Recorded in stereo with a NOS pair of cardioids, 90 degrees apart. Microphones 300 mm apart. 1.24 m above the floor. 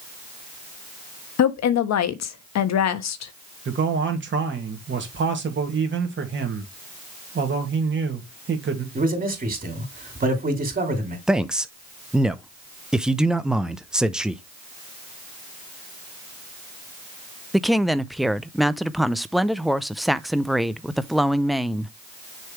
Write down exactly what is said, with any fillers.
Hope in the light and rest. To go on trying was possible even for him, although he knew he couldn't. There was a mystery still, but if we discover the mystery... Thanks. No. If you do not mind, said she. The king then appeared, mounted upon a splendid horse of Saxon braid with a flowing mane.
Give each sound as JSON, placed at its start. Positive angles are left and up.
{"t": 1.4, "sound": "a woman speaking", "azimuth_deg": 65, "distance_m": 1.3}
{"t": 3.6, "sound": "a man speaking", "azimuth_deg": -40, "distance_m": 2.0}
{"t": 8.9, "sound": "a man speaking", "azimuth_deg": -30, "distance_m": 3.5}
{"t": 11.3, "sound": "a man speaking", "azimuth_deg": -5, "distance_m": 0.7}
{"t": 17.5, "sound": "a woman speaking", "azimuth_deg": 0, "distance_m": 0.6}